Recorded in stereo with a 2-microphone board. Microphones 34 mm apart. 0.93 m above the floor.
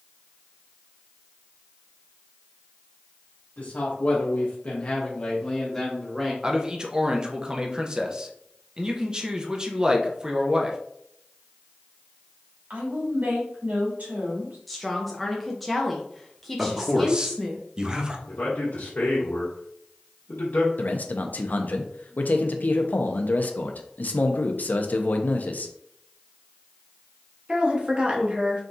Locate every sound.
3.6 s a man speaking: 45° left (ahead or behind), 1.5 m; by 6.3 s 10° right (ahead or behind), 1.1 m
6.4 s a man speaking: 20° right (ahead or behind), 0.7 m
12.7 s a woman speaking: 65° right (ahead or behind), 2.5 m
14.7 s a woman speaking: centre (ahead or behind), 0.6 m
16.6 s a man speaking: 20° right (ahead or behind), 0.8 m
18.3 s a man speaking: 60° left (ahead or behind), 1.3 m
20.8 s a man speaking: 55° left (ahead or behind), 0.6 m
27.5 s a woman speaking: 35° right (ahead or behind), 1.1 m